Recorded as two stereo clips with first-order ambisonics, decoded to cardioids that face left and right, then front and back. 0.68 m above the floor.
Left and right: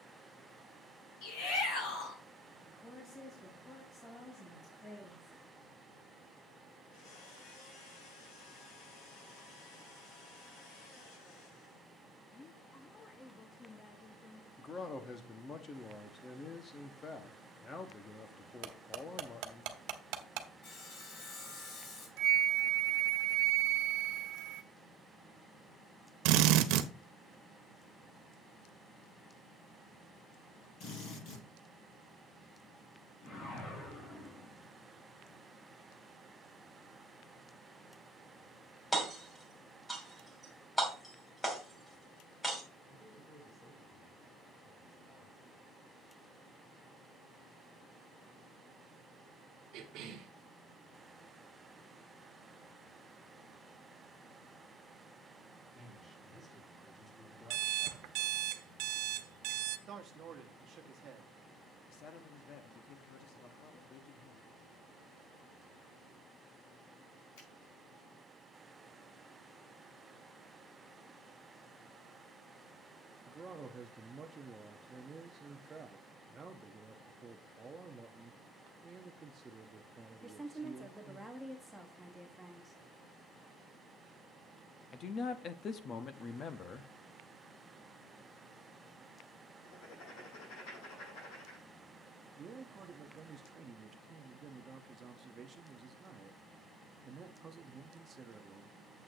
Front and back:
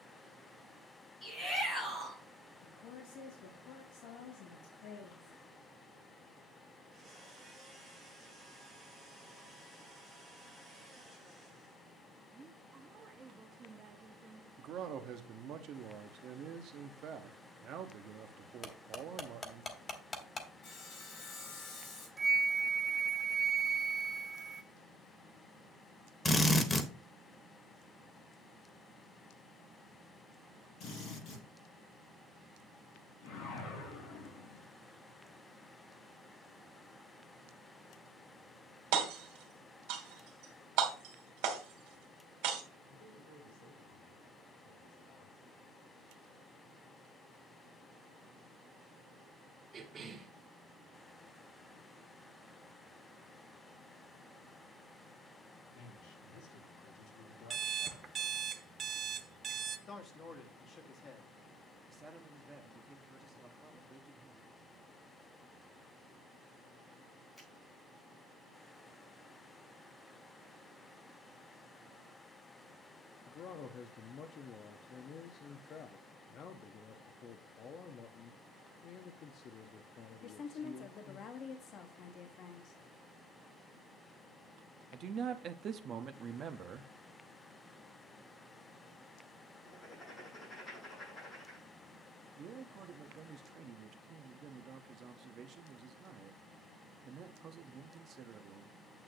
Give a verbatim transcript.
Yeah! Horses with folk songs in his praise. Grotto has been much enlarged and is, in fact, now big enough to hold all our mutton. Thar snorted and shook his head. He sat up in his bed and gave Curtis a laconic raging hand. Grotto has been much enlarged and is, in fact, now big enough to hold all our mutton and a considerable quantity. Your sentiments are liberality itself, my dear friend. I do not at this moment remember. The only part of Montgomery's training which came within the doctor's observation was his diet, and that puzzled him considerably.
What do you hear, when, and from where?
1.2 s a shout: 80° left, 6.5 m
2.6 s a woman speaking: 25° left, 3 m
6.8 s a blender: 95° left, 4.5 m
12.3 s a woman speaking: 145° left, 0.9 m
14.6 s a man speaking: 155° left, 1.0 m
18.6 s cutlery clinking: 70° right, 1.0 m
20.6 s sawing: 50° left, 3.5 m
22.2 s a flute: 110° right, 1.2 m
26.2 s a drill: 75° right, 0.8 m
30.8 s a drill: 50° left, 6.5 m
33.2 s a whoosh: 30° left, 4.5 m
38.9 s hammering: 175° left, 2.5 m
42.9 s a man speaking: 15° left, 6 m
49.7 s a cough: 120° right, 2 m
55.8 s a man speaking: 20° left, 3.5 m
57.5 s an alarm clock: 115° right, 0.6 m
59.9 s a man speaking: 55° right, 1.2 m
61.9 s a man speaking: 105° left, 1.0 m
67.4 s a finger snap: 80° left, 4.5 m
73.3 s a man speaking: 30° right, 0.6 m
80.2 s a woman speaking: 10° right, 0.8 m
84.9 s a man speaking: 140° left, 0.6 m
89.6 s writing: 75° left, 5.5 m
92.4 s a man speaking: 140° right, 0.7 m